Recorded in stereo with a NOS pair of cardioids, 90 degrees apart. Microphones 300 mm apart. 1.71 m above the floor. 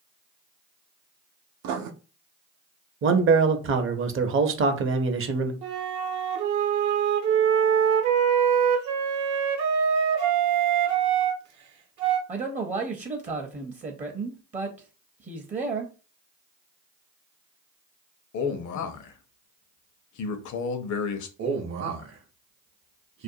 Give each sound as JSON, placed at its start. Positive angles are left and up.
{"t": 1.6, "sound": "writing", "azimuth_deg": -65, "distance_m": 0.6}
{"t": 3.0, "sound": "a man speaking", "azimuth_deg": -45, "distance_m": 0.6}
{"t": 5.6, "sound": "a flute", "azimuth_deg": -70, "distance_m": 0.7}
{"t": 12.3, "sound": "a man speaking", "azimuth_deg": -25, "distance_m": 0.5}
{"t": 18.3, "sound": "a man speaking", "azimuth_deg": 70, "distance_m": 0.6}
{"t": 21.4, "sound": "a man speaking", "azimuth_deg": -50, "distance_m": 0.7}